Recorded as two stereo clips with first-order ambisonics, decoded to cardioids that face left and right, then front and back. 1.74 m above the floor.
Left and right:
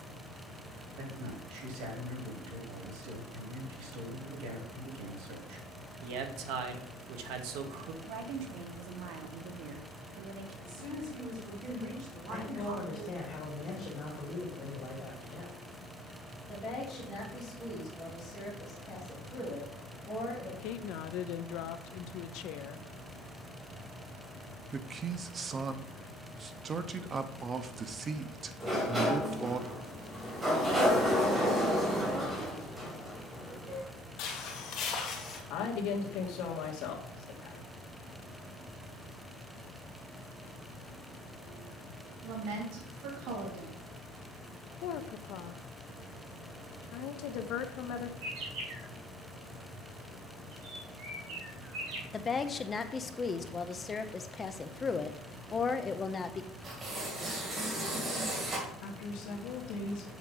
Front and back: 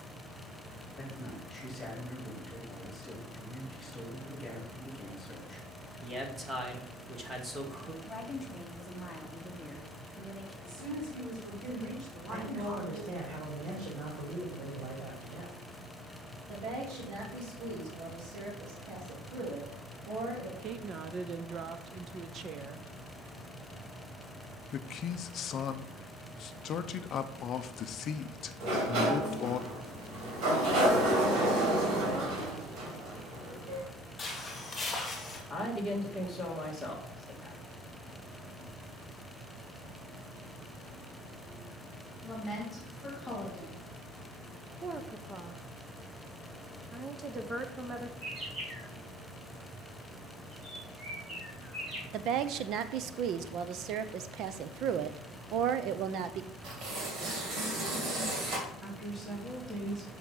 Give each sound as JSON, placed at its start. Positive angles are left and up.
{"t": 0.9, "sound": "a man speaking", "azimuth_deg": -85, "distance_m": 3.0}
{"t": 6.0, "sound": "a man speaking", "azimuth_deg": -105, "distance_m": 1.2}
{"t": 8.0, "sound": "a woman speaking", "azimuth_deg": -85, "distance_m": 1.3}
{"t": 10.7, "sound": "a woman speaking", "azimuth_deg": -125, "distance_m": 5.0}
{"t": 12.3, "sound": "a man speaking", "azimuth_deg": 145, "distance_m": 3.5}
{"t": 16.5, "sound": "a woman speaking", "azimuth_deg": 175, "distance_m": 3.0}
{"t": 20.6, "sound": "a woman speaking", "azimuth_deg": 120, "distance_m": 0.6}
{"t": 24.7, "sound": "a man speaking", "azimuth_deg": -35, "distance_m": 0.5}
{"t": 28.6, "sound": "a sliding door", "azimuth_deg": -165, "distance_m": 3.5}
{"t": 34.2, "sound": "footsteps", "azimuth_deg": 85, "distance_m": 3.0}
{"t": 35.5, "sound": "a woman speaking", "azimuth_deg": 95, "distance_m": 1.8}
{"t": 42.2, "sound": "a woman speaking", "azimuth_deg": -80, "distance_m": 2.5}
{"t": 44.8, "sound": "a woman speaking", "azimuth_deg": 105, "distance_m": 0.7}
{"t": 48.2, "sound": "a bird", "azimuth_deg": -125, "distance_m": 4.5}
{"t": 52.1, "sound": "a woman speaking", "azimuth_deg": 160, "distance_m": 0.5}
{"t": 56.6, "sound": "tearing paper", "azimuth_deg": -150, "distance_m": 2.5}
{"t": 58.8, "sound": "a woman speaking", "azimuth_deg": 105, "distance_m": 1.6}